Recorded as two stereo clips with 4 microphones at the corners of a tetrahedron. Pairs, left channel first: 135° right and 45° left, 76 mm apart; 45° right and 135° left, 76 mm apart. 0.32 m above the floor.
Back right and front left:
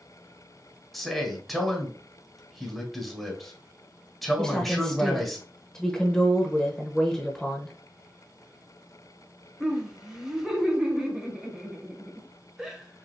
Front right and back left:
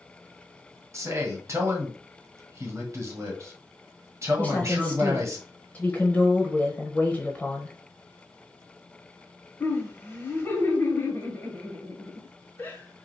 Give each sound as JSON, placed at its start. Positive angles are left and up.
{"t": 0.9, "sound": "a man speaking", "azimuth_deg": 140, "distance_m": 1.5}
{"t": 4.4, "sound": "a woman speaking", "azimuth_deg": -65, "distance_m": 1.0}
{"t": 9.6, "sound": "laughter", "azimuth_deg": -35, "distance_m": 1.5}